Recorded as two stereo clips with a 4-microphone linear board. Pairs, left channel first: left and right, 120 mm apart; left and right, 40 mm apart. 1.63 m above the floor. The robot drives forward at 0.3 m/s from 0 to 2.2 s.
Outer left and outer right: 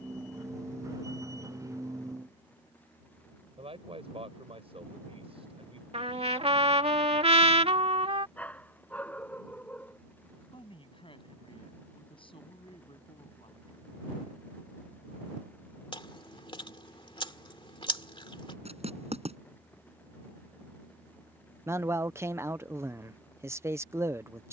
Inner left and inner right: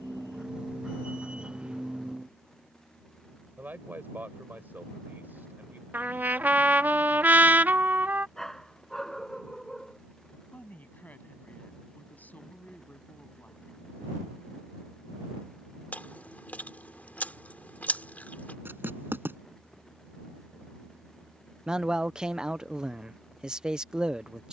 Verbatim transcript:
I likewise bought for myself a piece, and we... Funny, cried Henriette, with a silvery ripple of laughter. Manuel came out alone. His face glowed with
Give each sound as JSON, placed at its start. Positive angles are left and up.
{"t": 3.6, "sound": "a man speaking", "side_deg": -50}
{"t": 5.9, "sound": "a trumpet", "side_deg": -55}
{"t": 8.4, "sound": "a dog barking", "side_deg": 10}
{"t": 10.5, "sound": "a woman speaking", "side_deg": 45}
{"t": 15.9, "sound": "chewing", "side_deg": 45}
{"t": 18.6, "sound": "writing", "side_deg": -60}
{"t": 21.7, "sound": "a man speaking", "side_deg": -20}